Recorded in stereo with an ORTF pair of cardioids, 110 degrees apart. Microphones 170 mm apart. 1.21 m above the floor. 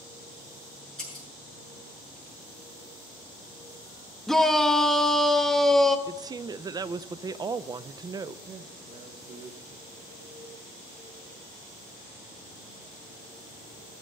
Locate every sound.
1.0 s breaking glass: 5° left, 7 m
4.3 s a shout: straight ahead, 1.4 m
6.1 s a woman speaking: 25° right, 0.6 m
8.5 s a man speaking: 40° right, 1.2 m